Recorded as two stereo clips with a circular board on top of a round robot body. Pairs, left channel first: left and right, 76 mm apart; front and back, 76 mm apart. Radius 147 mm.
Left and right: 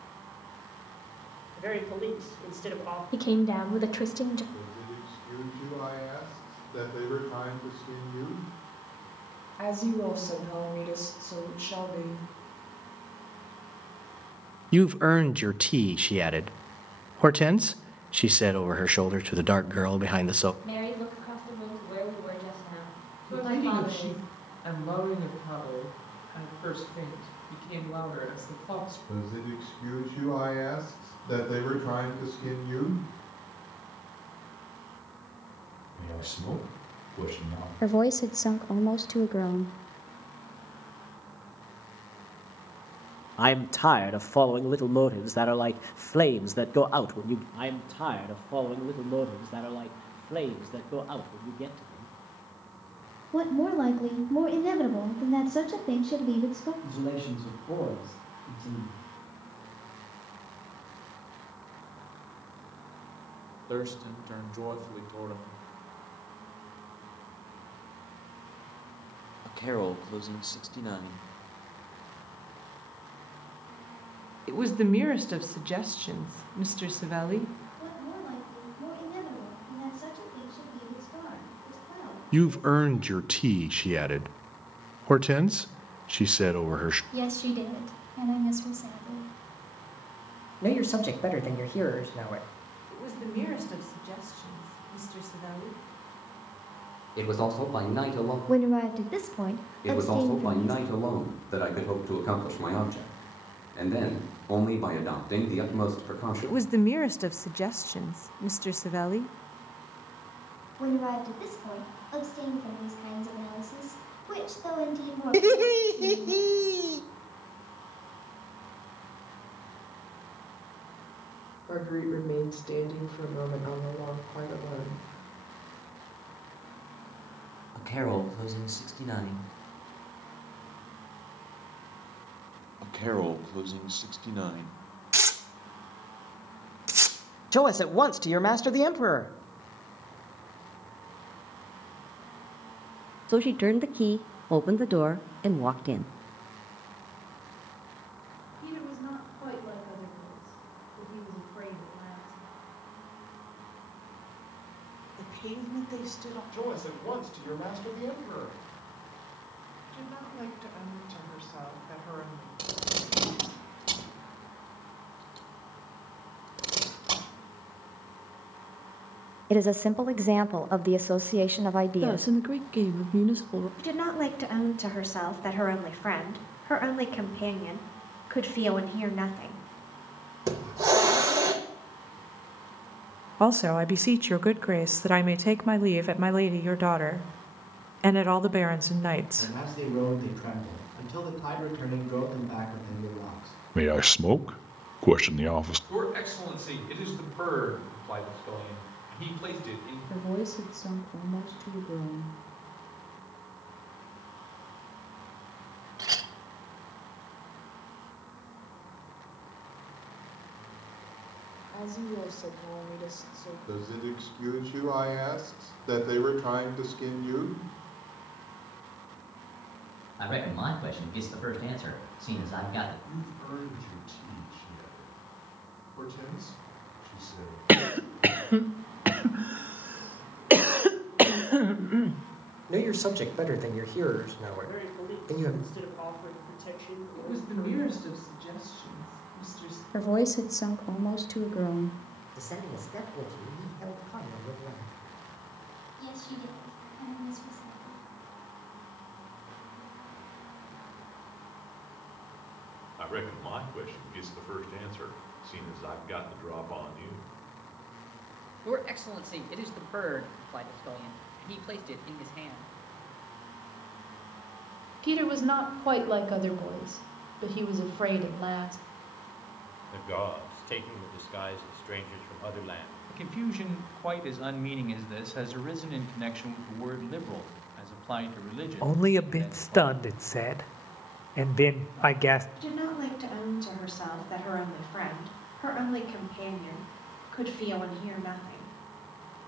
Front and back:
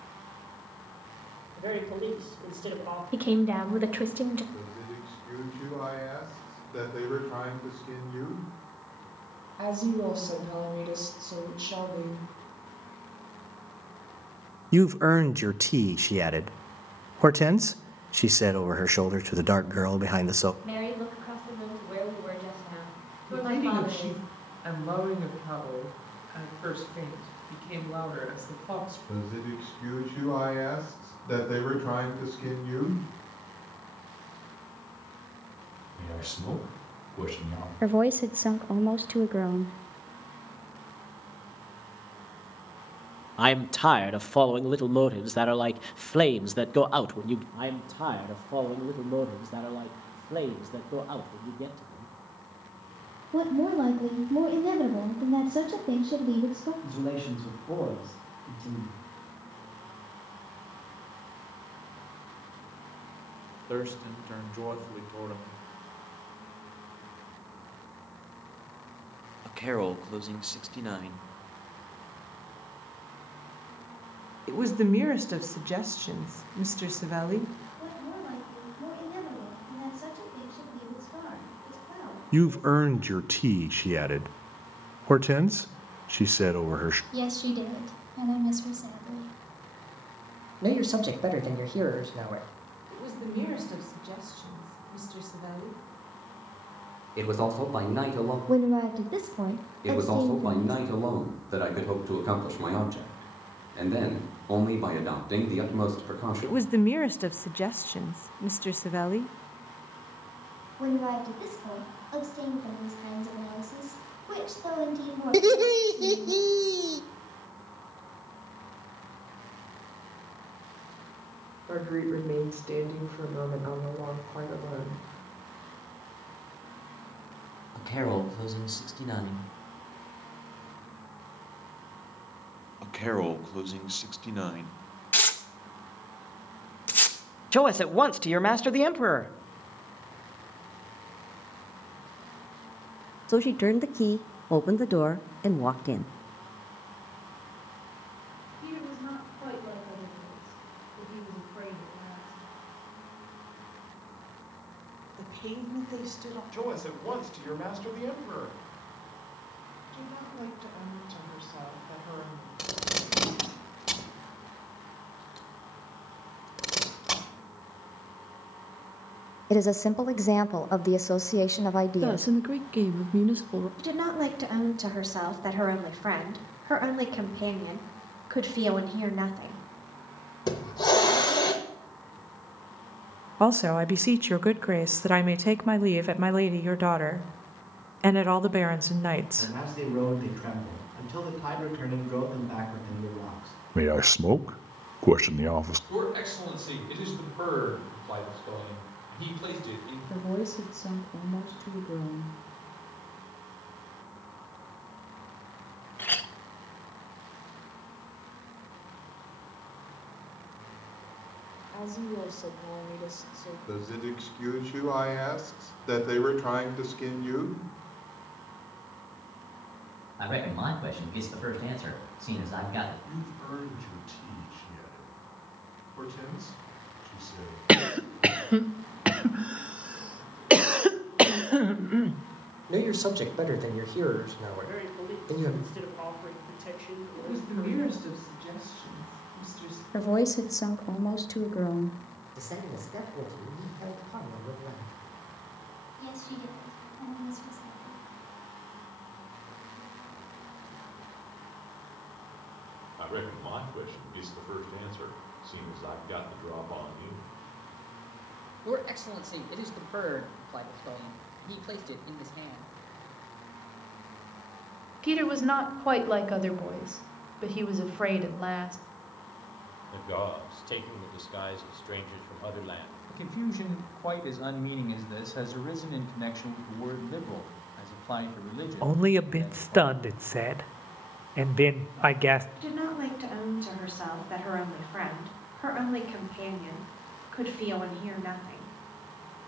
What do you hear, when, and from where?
1.6 s a man speaking: 175° right, 3.5 m
3.1 s a woman speaking: 115° left, 1.8 m
4.5 s a man speaking: 85° left, 2.5 m
9.6 s a woman speaking: 155° left, 4.5 m
14.7 s a man speaking: 160° right, 0.5 m
20.6 s a woman speaking: 110° left, 5 m
23.3 s a woman speaking: 105° left, 4.5 m
29.1 s a man speaking: 70° left, 5 m
36.0 s a man speaking: 80° left, 6 m
37.8 s a woman speaking: 115° left, 0.8 m
43.4 s a man speaking: 80° left, 0.6 m
47.5 s a man speaking: 160° right, 0.9 m
53.3 s a woman speaking: 175° left, 1.4 m
56.8 s a man speaking: 75° left, 2.5 m
63.7 s a man speaking: 125° right, 1.8 m
69.5 s a man speaking: 100° left, 1.0 m
74.5 s a woman speaking: 150° right, 1.2 m
77.8 s a woman speaking: 115° left, 6 m
82.3 s a man speaking: 155° right, 0.5 m
87.1 s a woman speaking: 150° right, 2 m
90.6 s a man speaking: 145° left, 1.3 m
92.9 s a woman speaking: 150° left, 4 m
97.2 s a man speaking: 125° left, 2.5 m
98.5 s a woman speaking: 175° left, 1.1 m
99.8 s a man speaking: 135° left, 2.5 m
106.4 s a woman speaking: 50° left, 0.5 m
110.8 s a woman speaking: 135° left, 5 m
115.3 s laughter: 145° right, 0.8 m
121.7 s a woman speaking: 120° left, 2.5 m
127.8 s a man speaking: 40° left, 2 m
132.8 s a man speaking: 90° right, 1.0 m
135.1 s tearing paper: 55° right, 1.1 m
137.5 s a man speaking: 70° left, 0.6 m
143.3 s a woman speaking: 35° right, 0.6 m
148.6 s a woman speaking: 120° left, 4 m
155.2 s a woman speaking: 140° left, 2.5 m
156.5 s a man speaking: 85° left, 4.5 m
159.9 s a woman speaking: 165° left, 3.5 m
162.6 s tape being pulled: 95° right, 1.6 m
169.5 s a woman speaking: 35° right, 0.8 m
172.0 s a woman speaking: 135° right, 0.8 m
173.8 s a woman speaking: 145° left, 1.9 m
180.5 s a hiss: 40° right, 0.7 m
183.4 s a woman speaking: 135° right, 0.7 m
189.4 s a man speaking: 110° left, 7.5 m
193.8 s a man speaking: 175° right, 0.5 m
195.9 s a man speaking: 160° left, 4.5 m
200.1 s a woman speaking: 50° left, 1.4 m
206.0 s a clink: 60° right, 0.7 m
211.7 s a woman speaking: 55° left, 2.5 m
213.7 s a man speaking: 80° right, 1.8 m
220.2 s a man speaking: 130° left, 5 m
223.1 s a man speaking: 80° left, 6 m
227.7 s a cough: 125° right, 0.7 m
232.7 s a man speaking: 145° right, 1.9 m
234.6 s a man speaking: 105° left, 4 m
237.2 s a woman speaking: 110° left, 7.5 m
239.9 s a woman speaking: 45° left, 1.2 m
242.3 s a man speaking: 140° left, 3.5 m
246.0 s a woman speaking: 65° left, 5 m
253.0 s a man speaking: 170° left, 3 m
258.6 s a man speaking: 160° right, 1.9 m
265.0 s a woman speaking: 105° right, 1.7 m
269.9 s a man speaking: 25° left, 1.6 m
273.1 s a man speaking: 15° right, 1.6 m
278.8 s a man speaking: 130° left, 0.7 m
282.6 s a woman speaking: 110° left, 2.5 m